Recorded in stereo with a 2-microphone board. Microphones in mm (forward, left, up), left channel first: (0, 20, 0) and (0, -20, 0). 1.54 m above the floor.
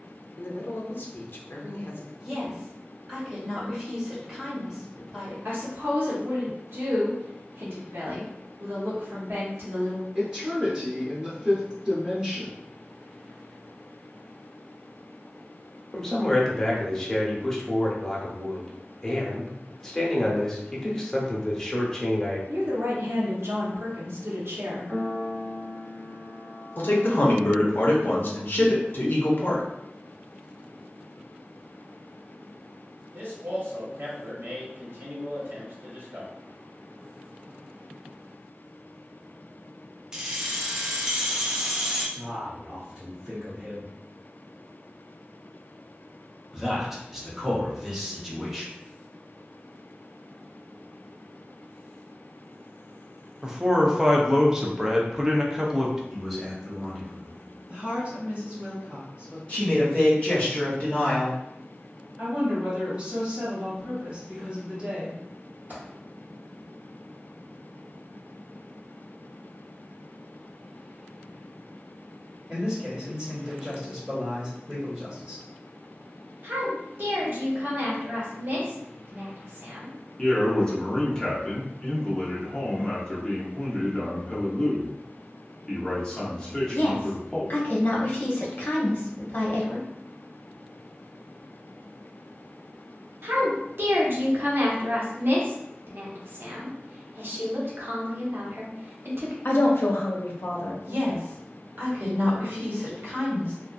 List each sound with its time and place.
0.4 s a man speaking: 60° left (ahead or behind), 0.5 m
2.2 s a woman speaking: 10° right (ahead or behind), 1.4 m
5.5 s a woman speaking: 75° right (ahead or behind), 0.9 m
10.2 s a woman speaking: 15° right (ahead or behind), 0.6 m
15.9 s a man speaking: 10° left (ahead or behind), 0.7 m
22.5 s a woman speaking: 85° right, 0.8 m
24.9 s a piano: 5° left (ahead or behind), 1.2 m
26.8 s a man speaking: 55° left (ahead or behind), 0.6 m
33.1 s a man speaking: 60° right (ahead or behind), 1.1 m
40.1 s keys jangling: 20° right (ahead or behind), 0.5 m
42.2 s a man speaking: 10° right (ahead or behind), 0.8 m
46.5 s a man speaking: 10° right (ahead or behind), 0.8 m
53.4 s a man speaking: 15° right (ahead or behind), 0.5 m
56.1 s a man speaking: 5° left (ahead or behind), 1.3 m
57.7 s a woman speaking: 30° right (ahead or behind), 1.8 m
59.5 s a man speaking: 35° left (ahead or behind), 1.3 m
62.2 s a woman speaking: 20° right (ahead or behind), 1.7 m
65.7 s a dropped coin: 45° right (ahead or behind), 1.4 m
72.5 s a man speaking: 25° right (ahead or behind), 1.6 m
76.4 s a woman speaking: 60° right (ahead or behind), 1.2 m
80.2 s a man speaking: 20° left (ahead or behind), 0.9 m
86.7 s a woman speaking: 60° left (ahead or behind), 0.9 m
93.2 s a woman speaking: 65° right (ahead or behind), 0.7 m
99.5 s a woman speaking: 70° left (ahead or behind), 0.6 m
100.8 s a woman speaking: 60° right (ahead or behind), 1.2 m